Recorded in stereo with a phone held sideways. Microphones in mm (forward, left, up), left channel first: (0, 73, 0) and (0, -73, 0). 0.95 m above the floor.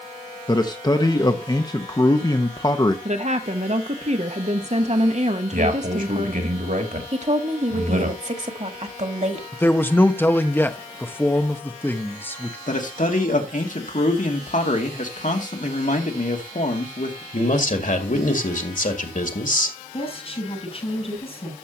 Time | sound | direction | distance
0.5 | a man speaking | 30° left (ahead or behind) | 0.8 m
3.0 | a woman speaking | 50° right (ahead or behind) | 1.1 m
5.5 | a man speaking | 70° right (ahead or behind) | 2.5 m
7.1 | a woman speaking | 50° right (ahead or behind) | 1.5 m
9.5 | a man speaking | 15° left (ahead or behind) | 1.0 m
12.7 | a man speaking | 60° left (ahead or behind) | 2 m
17.3 | a man speaking | 65° left (ahead or behind) | 1.9 m
19.9 | a woman speaking | 40° left (ahead or behind) | 7.5 m